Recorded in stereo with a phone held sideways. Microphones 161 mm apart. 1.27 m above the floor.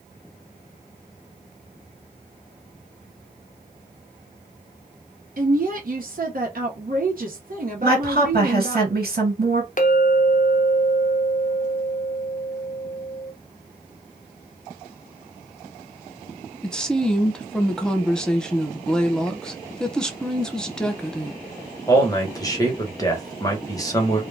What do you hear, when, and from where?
5.4 s a woman speaking: 60° right (ahead or behind), 0.8 m
7.8 s a woman speaking: 70° right (ahead or behind), 1.5 m
9.8 s a clink: 50° left (ahead or behind), 0.6 m
16.6 s a woman speaking: 5° left (ahead or behind), 0.6 m
21.9 s a man speaking: 20° left (ahead or behind), 1.0 m